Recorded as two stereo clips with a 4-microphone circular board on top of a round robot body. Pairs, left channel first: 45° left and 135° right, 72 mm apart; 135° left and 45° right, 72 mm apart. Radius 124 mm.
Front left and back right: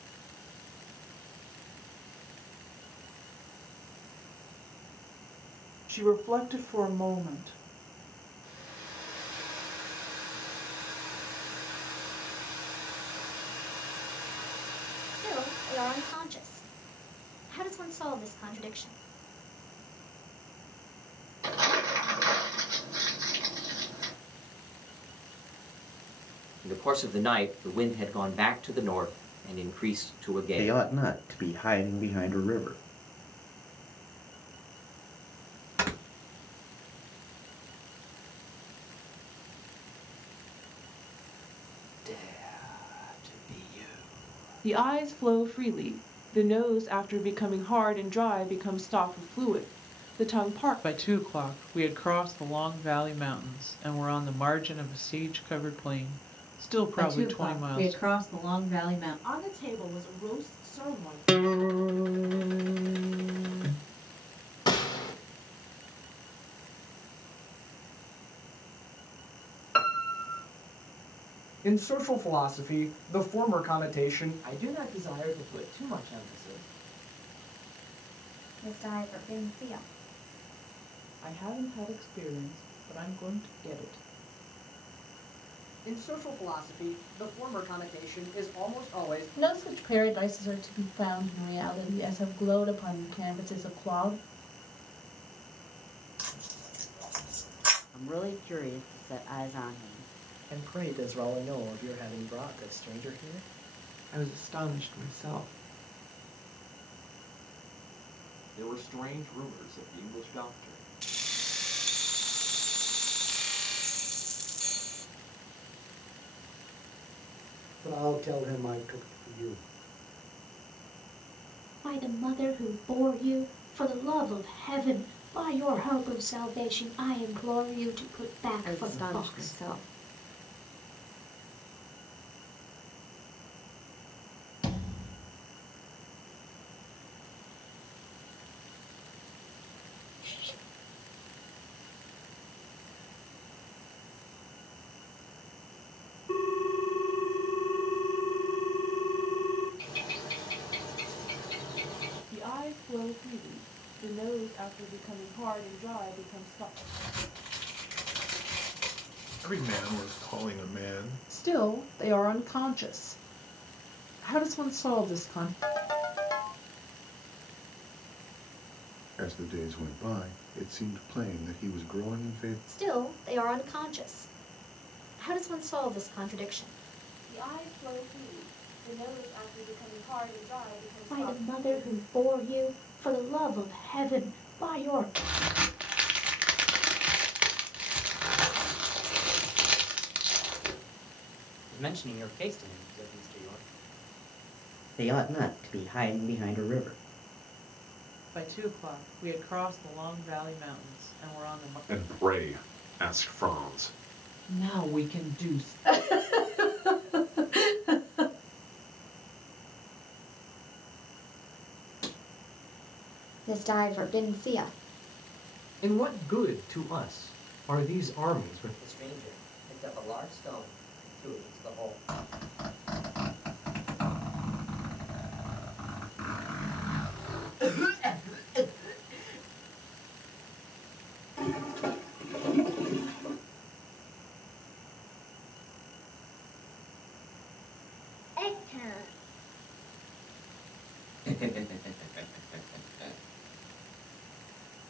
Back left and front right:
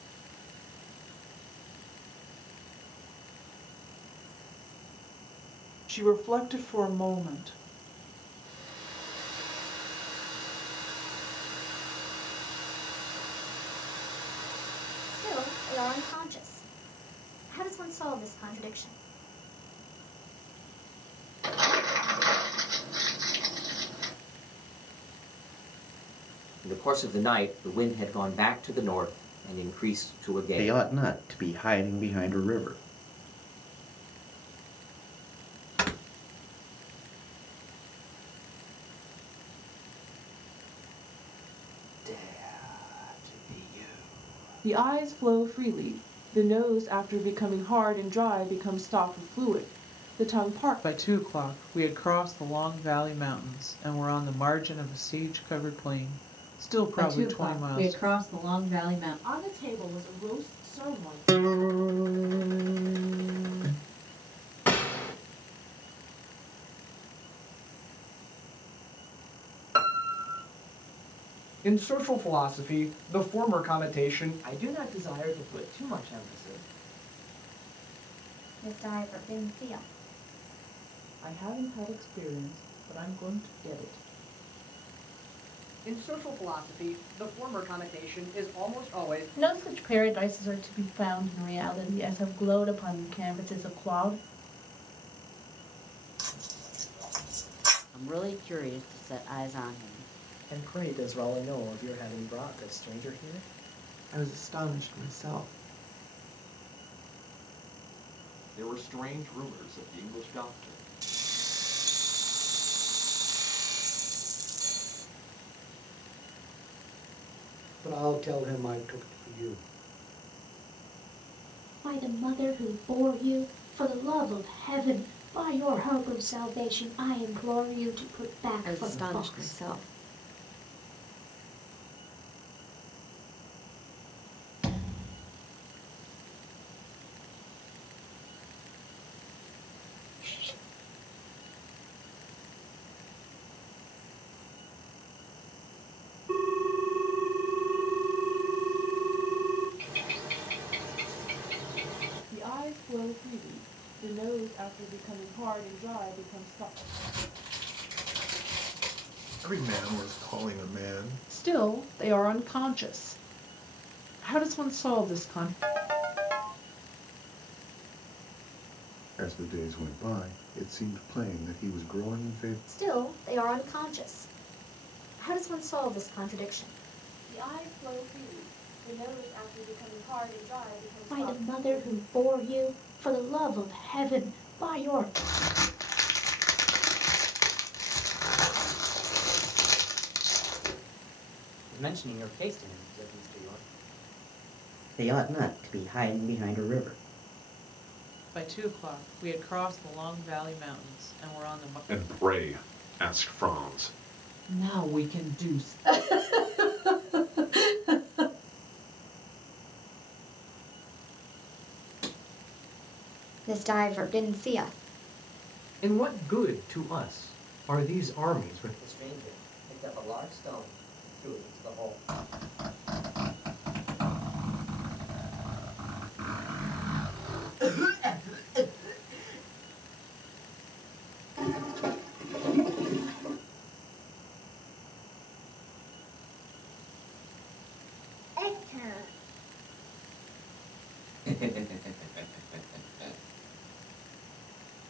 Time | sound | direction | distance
5.9 | a woman speaking | 145° right | 0.9 m
8.4 | a hair dryer | 60° right | 1.0 m
15.1 | a woman speaking | 110° left | 0.9 m
21.4 | crumpling | 90° right | 0.8 m
26.6 | a man speaking | 150° left | 1.1 m
30.6 | a man speaking | 70° left | 0.5 m
35.8 | snoring | 160° right | 1.1 m
42.0 | whispering | 35° right | 1.2 m
44.6 | a woman speaking | 40° right | 0.6 m
50.8 | a woman speaking | 115° left | 0.5 m
57.0 | a woman speaking | 30° right | 1.7 m
59.2 | a woman speaking | 30° right | 1.7 m
61.3 | a guitar | 60° right | 0.5 m
64.7 | a gunshot | 65° left | 0.6 m
69.8 | a piano | 25° right | 1.1 m
71.6 | a man speaking | 75° left | 0.9 m
74.4 | a man speaking | 115° right | 1.2 m
78.6 | a woman speaking | 85° left | 1.0 m
81.2 | a woman speaking | 60° right | 0.6 m
85.8 | a man speaking | 20° left | 0.8 m
89.4 | a woman speaking | 65° left | 0.8 m
96.2 | tearing paper | 65° right | 0.9 m
97.9 | a man speaking | 55° left | 0.5 m
100.5 | a man speaking | 170° left | 0.7 m
104.1 | a woman speaking | 70° right | 0.8 m
108.6 | a man speaking | 35° left | 1.3 m
111.0 | keys jangling | 35° right | 0.6 m
117.8 | a man speaking | 120° right | 1.1 m
121.8 | a woman speaking | 35° right | 1.5 m
128.6 | a woman speaking | 40° left | 0.6 m
134.6 | a thud | 25° left | 1.7 m
140.2 | cutlery clinking | 30° left | 1.1 m
146.3 | a ringtone | 15° left | 1.1 m
149.8 | a bird | 20° left | 0.9 m
152.3 | a woman speaking | 40° right | 0.7 m
156.8 | a crack | 30° right | 1.5 m
159.4 | a man speaking | 15° right | 0.6 m
161.3 | a woman speaking | 65° left | 0.5 m
165.6 | a ringtone | 15° left | 0.6 m
169.2 | a man speaking | 145° left | 1.0 m
172.7 | a woman speaking | 150° left | 1.0 m
177.3 | a woman speaking | 10° right | 1.5 m
181.1 | a woman speaking | 70° left | 0.9 m
185.2 | a crack | 155° left | 0.6 m
191.7 | a man speaking | 40° right | 1.2 m
195.0 | a man speaking | 20° right | 0.7 m
198.3 | a woman speaking | 140° right | 0.9 m
201.9 | a man speaking | 105° right | 0.9 m
204.5 | a woman speaking | 25° right | 0.7 m
205.8 | a giggle | 25° right | 1.1 m
212.0 | writing | straight ahead | 1.0 m
213.5 | a woman speaking | 45° left | 0.7 m
215.8 | a man speaking | 75° left | 0.7 m
218.8 | a man speaking | 30° right | 1.5 m
222.1 | a zipper | 25° right | 1.3 m
227.6 | a cough | 25° right | 1.8 m
231.4 | a toilet flushing | 20° right | 1.5 m
238.4 | a child speaking | 15° right | 0.6 m
241.3 | laughter | 25° right | 1.5 m